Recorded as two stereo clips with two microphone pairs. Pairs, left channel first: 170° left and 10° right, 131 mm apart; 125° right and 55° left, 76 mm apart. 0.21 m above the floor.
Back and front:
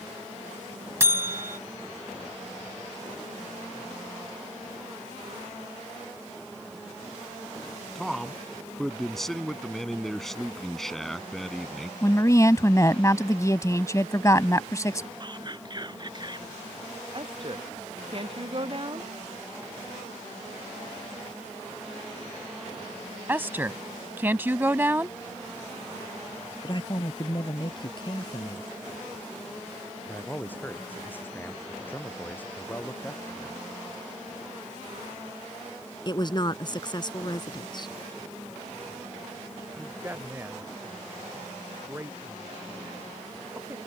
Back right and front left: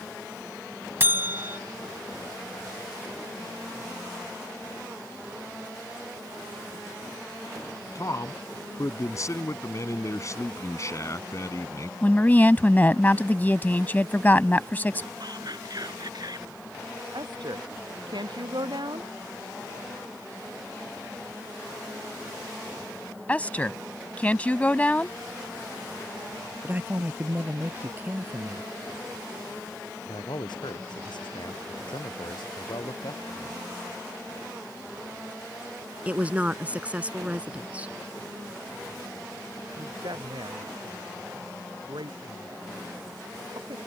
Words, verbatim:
Tom, who had been sitting with the men in their sleeping shack that evening. When Marie Antoinette mounted the guillotine, she had forgotten that for six... Esther, can't you go down? Esther, can't you go down? But I thought I could never make you care for me. But I've always heard, said Missus Grant, that dormitories are well looked after. It was not a successful residence. We've got men. Great men. Okay.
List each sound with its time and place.
1.0 s a buzzer: 35° left
8.0 s a man speaking: 105° right
12.0 s a woman speaking: 160° right
15.2 s whispering: 40° left
17.1 s a woman speaking: 35° left
23.3 s a woman speaking: 75° right
26.6 s a man speaking: 115° left
30.1 s a man speaking: 115° right
36.0 s a woman speaking: 120° left
39.8 s a man speaking: 60° left